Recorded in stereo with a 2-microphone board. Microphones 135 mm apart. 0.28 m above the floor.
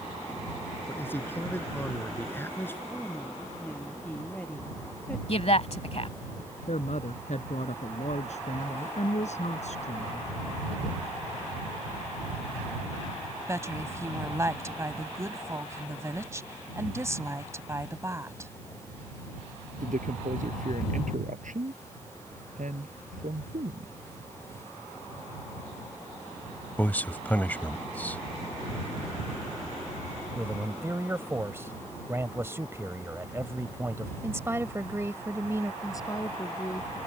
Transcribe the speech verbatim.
But as he plodded onward, the atmosphere... ready. Give that to the cow. Her mother had brought up a large family and was not strong. Better if you were liked by the good folk in the village and disliked by the bad. Did the composer fear an interruption? And from whom? Voice of punishments. With an inferior force, Grant was superior at every point of... In spite of her grief, her demeanor, in spite of her grief,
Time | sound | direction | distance
0.9 | a man speaking | 15° left (ahead or behind) | ?
2.9 | a woman speaking | 10° left (ahead or behind) | ?
5.3 | a woman speaking | 50° left (ahead or behind) | ?
6.7 | a woman speaking | 65° left (ahead or behind) | ?
13.5 | a woman speaking | 20° right (ahead or behind) | ?
19.8 | a man speaking | 80° right | ?
26.8 | a man speaking | 15° left (ahead or behind) | ?
30.4 | a man speaking | 20° right (ahead or behind) | ?
34.2 | a woman speaking | 20° right (ahead or behind) | ?
35.8 | a woman speaking | 25° left (ahead or behind) | ?